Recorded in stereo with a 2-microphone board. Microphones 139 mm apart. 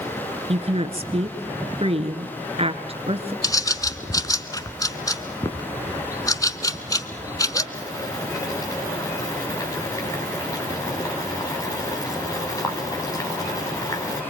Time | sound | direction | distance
0.5 | a woman speaking | 45° right (ahead or behind) | 1.7 m
3.4 | a bird | 25° left (ahead or behind) | 1.0 m
7.7 | boiling | 25° left (ahead or behind) | 3 m